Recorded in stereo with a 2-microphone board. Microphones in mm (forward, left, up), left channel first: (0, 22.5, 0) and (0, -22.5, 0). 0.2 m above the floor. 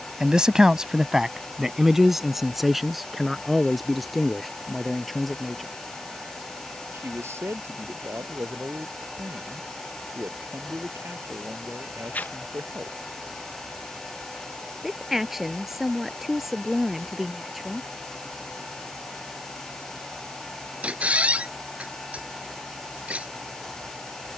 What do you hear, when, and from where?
0.2 s a man speaking: 20° right (ahead or behind); by 5.7 s centre (ahead or behind)
6.9 s a man speaking: 70° right (ahead or behind)
12.1 s tearing paper: 40° left (ahead or behind)
14.8 s a woman speaking: 5° right (ahead or behind)
20.8 s a squeak: 30° right (ahead or behind)